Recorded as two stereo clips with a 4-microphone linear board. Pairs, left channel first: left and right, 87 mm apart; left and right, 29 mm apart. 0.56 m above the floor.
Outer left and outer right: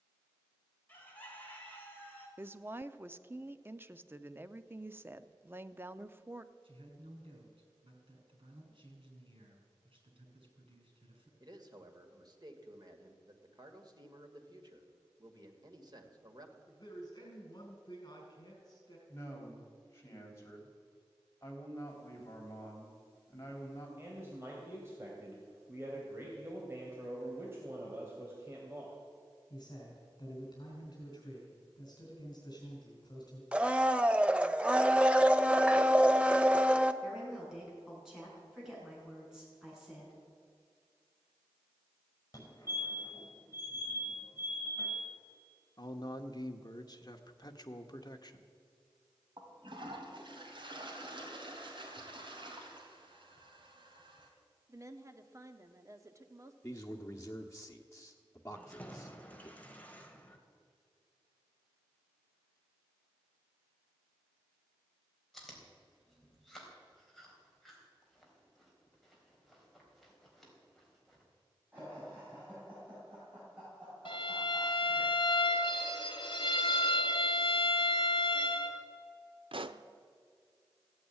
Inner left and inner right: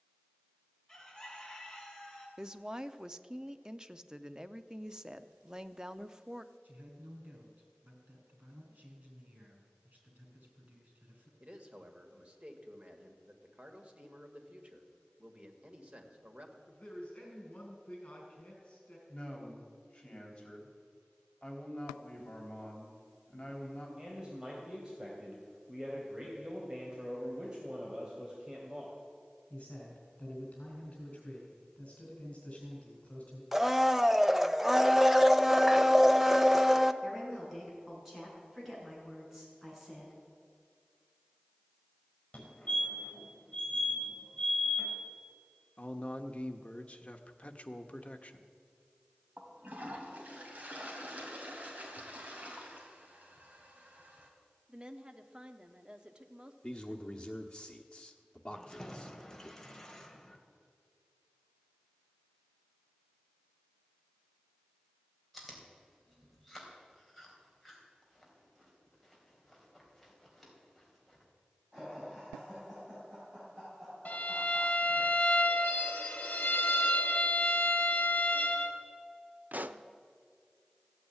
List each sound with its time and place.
0.9 s a bird: 20° left (ahead or behind), 2.5 m
2.4 s a woman speaking: 25° right (ahead or behind), 0.6 m
6.6 s a man speaking: 75° right (ahead or behind), 5 m
11.4 s a man speaking: 50° right (ahead or behind), 2 m
16.7 s a man speaking: 45° left (ahead or behind), 5.5 m
19.1 s a man speaking: 30° left (ahead or behind), 4 m
24.0 s a man speaking: 25° right (ahead or behind), 2.5 m
29.5 s a man speaking: 50° left (ahead or behind), 4 m
33.5 s a blender: 15° right (ahead or behind), 0.7 m
37.0 s a woman speaking: 5° right (ahead or behind), 6.5 m
42.3 s a fire alarm: 40° left (ahead or behind), 5 m
45.8 s a man speaking: 45° left (ahead or behind), 1.0 m
49.4 s a toilet flushing: 60° right (ahead or behind), 3 m
54.7 s a woman speaking: 35° right (ahead or behind), 1.1 m
56.6 s a man speaking: 25° left (ahead or behind), 1.1 m
58.5 s keys jangling: 15° left (ahead or behind), 1.6 m
65.3 s chewing: 5° left (ahead or behind), 3.5 m
71.7 s laughter: 15° right (ahead or behind), 5 m
74.0 s a violin: 65° left (ahead or behind), 1.7 m
79.5 s a pop: 75° right (ahead or behind), 0.6 m